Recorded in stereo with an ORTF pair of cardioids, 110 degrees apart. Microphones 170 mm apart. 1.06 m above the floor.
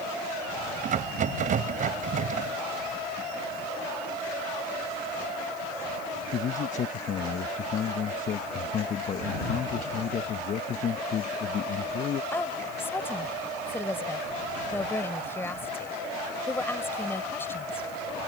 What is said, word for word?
To visit Secretariat, the Commandant said, confronted by a Congress made up of representatives of the Imperial... Oh, certainly, said Elizabeth, though burning with curiosity. We were asking no questions.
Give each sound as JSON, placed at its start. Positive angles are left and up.
{"t": 0.8, "sound": "a rattle", "azimuth_deg": -50}
{"t": 6.3, "sound": "a man speaking", "azimuth_deg": 50}
{"t": 12.3, "sound": "a woman speaking", "azimuth_deg": 15}